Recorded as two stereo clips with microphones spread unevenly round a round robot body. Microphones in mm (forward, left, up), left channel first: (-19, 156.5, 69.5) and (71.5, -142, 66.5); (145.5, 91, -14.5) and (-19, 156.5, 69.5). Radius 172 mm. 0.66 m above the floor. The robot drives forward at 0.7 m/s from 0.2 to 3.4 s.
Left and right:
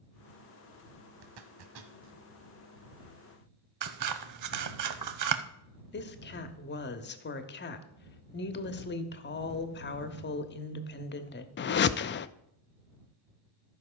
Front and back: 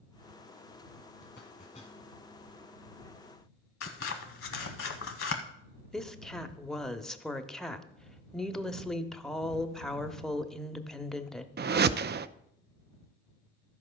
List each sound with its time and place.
1.2 s a zipper: 80° right, 1.1 m; by 2.2 s 120° right, 1.2 m
3.8 s scissors: 70° right, 0.6 m
5.9 s a woman speaking: 55° left, 1.2 m
11.6 s a whoosh: 120° left, 0.5 m